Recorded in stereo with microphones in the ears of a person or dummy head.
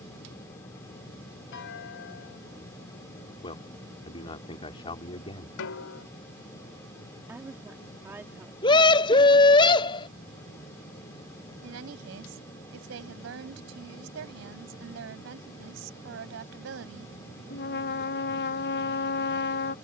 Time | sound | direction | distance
1.5 | a clunk | 65° left (ahead or behind) | ?
3.4 | a man speaking | 30° left (ahead or behind) | ?
5.6 | a snare drum | 65° left (ahead or behind) | ?
7.3 | a woman speaking | 20° right (ahead or behind) | ?
8.6 | a scream | 25° left (ahead or behind) | ?
11.6 | a woman speaking | 75° right (ahead or behind) | ?
17.5 | a trumpet | 50° left (ahead or behind) | ?